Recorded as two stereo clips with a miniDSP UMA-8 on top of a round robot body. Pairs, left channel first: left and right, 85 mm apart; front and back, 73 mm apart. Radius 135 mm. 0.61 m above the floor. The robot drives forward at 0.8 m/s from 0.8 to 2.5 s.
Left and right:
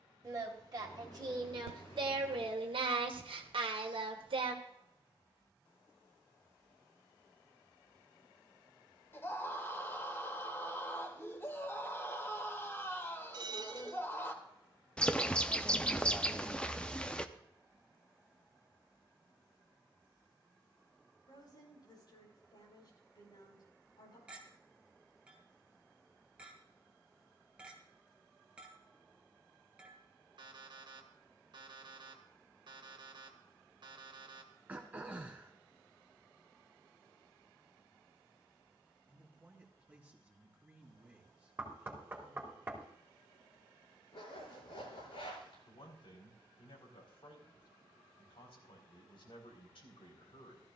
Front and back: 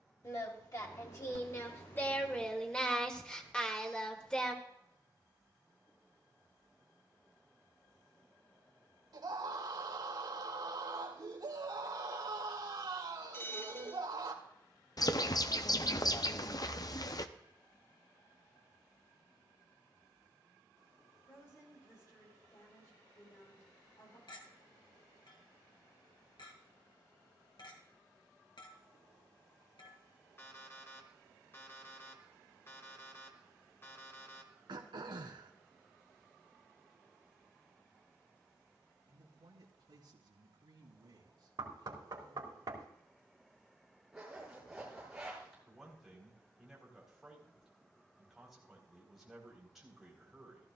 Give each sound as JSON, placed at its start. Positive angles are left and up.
{"t": 0.2, "sound": "singing", "azimuth_deg": -45, "distance_m": 2.5}
{"t": 9.1, "sound": "a scream", "azimuth_deg": 155, "distance_m": 2.5}
{"t": 13.3, "sound": "a bell", "azimuth_deg": -60, "distance_m": 0.8}
{"t": 15.0, "sound": "a bird", "azimuth_deg": 15, "distance_m": 0.9}
{"t": 21.3, "sound": "a woman speaking", "azimuth_deg": 55, "distance_m": 5.5}
{"t": 24.3, "sound": "a clink", "azimuth_deg": -15, "distance_m": 3.0}
{"t": 30.4, "sound": "an alarm clock", "azimuth_deg": -60, "distance_m": 1.9}
{"t": 34.7, "sound": "throat clearing", "azimuth_deg": -165, "distance_m": 1.5}
{"t": 39.1, "sound": "a man speaking", "azimuth_deg": -160, "distance_m": 3.0}
{"t": 41.6, "sound": "knocking", "azimuth_deg": -160, "distance_m": 2.5}
{"t": 44.1, "sound": "a zipper", "azimuth_deg": 90, "distance_m": 7.0}
{"t": 45.7, "sound": "a man speaking", "azimuth_deg": 95, "distance_m": 4.5}